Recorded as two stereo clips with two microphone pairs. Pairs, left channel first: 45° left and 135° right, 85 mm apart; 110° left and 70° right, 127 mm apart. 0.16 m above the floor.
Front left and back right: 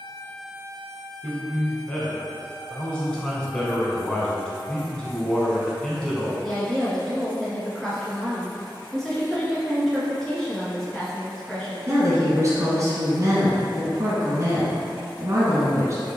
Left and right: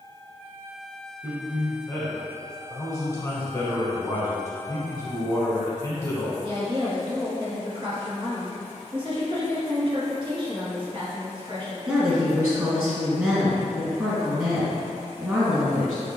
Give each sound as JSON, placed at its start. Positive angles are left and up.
{"t": 1.2, "sound": "a man speaking", "azimuth_deg": 110, "distance_m": 1.0}
{"t": 6.4, "sound": "a woman speaking", "azimuth_deg": -40, "distance_m": 1.7}
{"t": 11.9, "sound": "a woman speaking", "azimuth_deg": -125, "distance_m": 1.8}